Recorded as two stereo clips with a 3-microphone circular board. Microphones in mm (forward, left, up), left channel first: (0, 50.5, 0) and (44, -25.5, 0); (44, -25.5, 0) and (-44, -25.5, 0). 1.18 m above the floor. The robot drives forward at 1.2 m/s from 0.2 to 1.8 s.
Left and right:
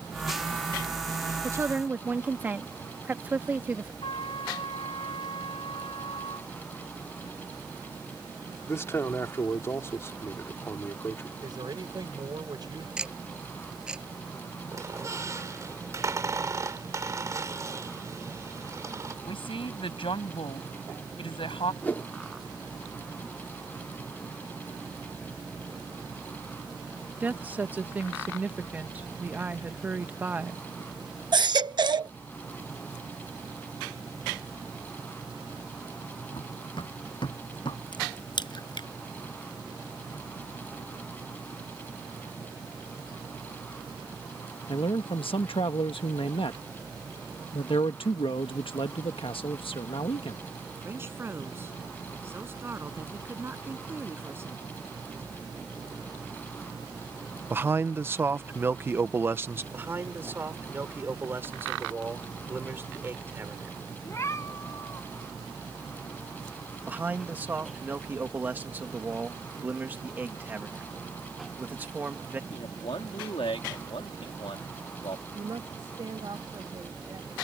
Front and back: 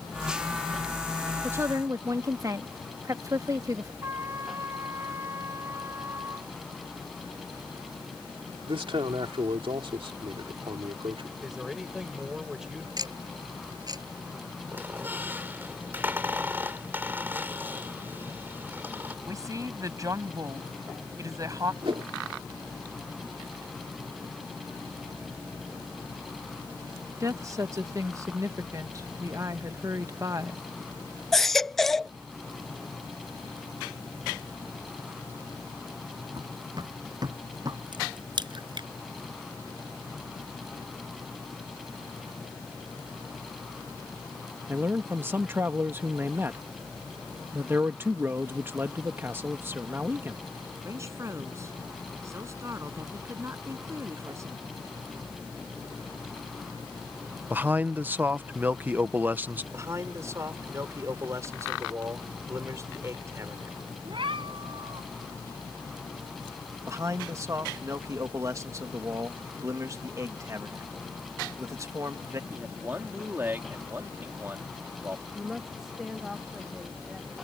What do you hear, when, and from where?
1.4 s a woman speaking: 110° right; by 3.9 s 130° right
4.0 s a trumpet: 120° left
8.7 s a man speaking: straight behind
11.4 s a man speaking: 95° right
13.0 s ticking: 140° right
14.7 s a squeak: 115° right
19.2 s a woman speaking: 130° left
21.8 s a whoosh: 170° right
27.2 s a woman speaking: 130° right
31.3 s a baby crying: 85° right
36.3 s running footsteps: 150° left; by 37.8 s 140° left
37.9 s a crack: 150° left
44.7 s a man speaking: 115° left
50.8 s a woman speaking: 125° right
57.5 s a man speaking: 120° right
59.7 s a man speaking: 125° right
64.0 s a cat meowing: 175° left
66.9 s a man speaking: 130° right
72.5 s a man speaking: 115° left
75.3 s a woman speaking: 95° right